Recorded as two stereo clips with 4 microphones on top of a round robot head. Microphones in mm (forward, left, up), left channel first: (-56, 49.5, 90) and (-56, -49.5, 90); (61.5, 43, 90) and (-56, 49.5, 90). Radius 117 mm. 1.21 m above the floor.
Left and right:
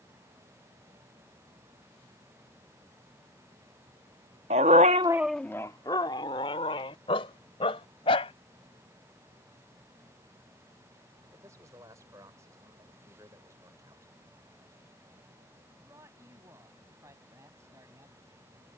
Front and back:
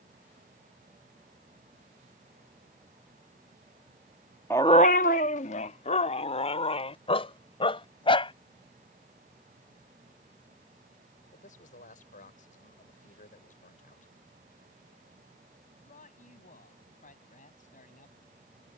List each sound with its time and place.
4.5 s a dog barking: 80° right; by 8.3 s 45° left
11.3 s a man speaking: 25° right
15.8 s a man speaking: 20° right